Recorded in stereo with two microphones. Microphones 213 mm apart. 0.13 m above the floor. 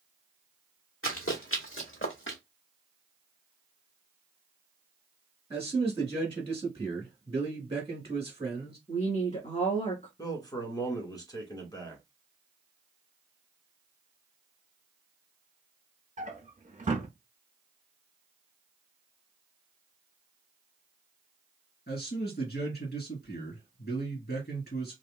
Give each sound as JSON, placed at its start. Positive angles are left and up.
{"t": 1.0, "sound": "running footsteps", "side_deg": 85, "distance_m": 1.8}
{"t": 5.5, "sound": "a man speaking", "side_deg": -25, "distance_m": 1.1}
{"t": 8.9, "sound": "a woman speaking", "side_deg": 30, "distance_m": 1.2}
{"t": 10.2, "sound": "a man speaking", "side_deg": 20, "distance_m": 1.1}
{"t": 16.2, "sound": "a drawer", "side_deg": -35, "distance_m": 0.7}
{"t": 21.9, "sound": "a man speaking", "side_deg": 50, "distance_m": 2.5}